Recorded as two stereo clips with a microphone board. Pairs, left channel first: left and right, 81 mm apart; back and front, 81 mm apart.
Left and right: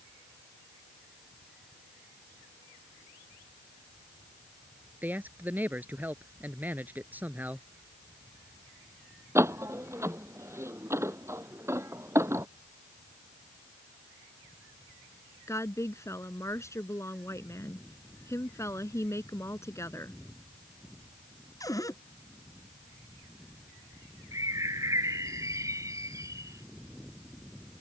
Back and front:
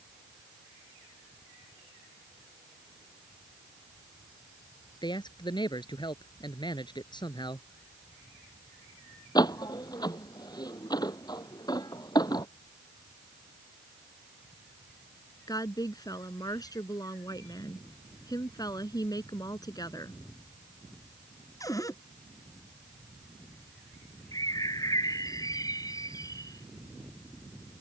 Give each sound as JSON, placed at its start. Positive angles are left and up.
{"t": 5.0, "sound": "a man speaking", "azimuth_deg": -160}
{"t": 9.3, "sound": "a door slam", "azimuth_deg": -145}
{"t": 15.5, "sound": "a woman speaking", "azimuth_deg": 145}
{"t": 21.6, "sound": "a cupboard door", "azimuth_deg": 135}
{"t": 24.3, "sound": "a bird", "azimuth_deg": -140}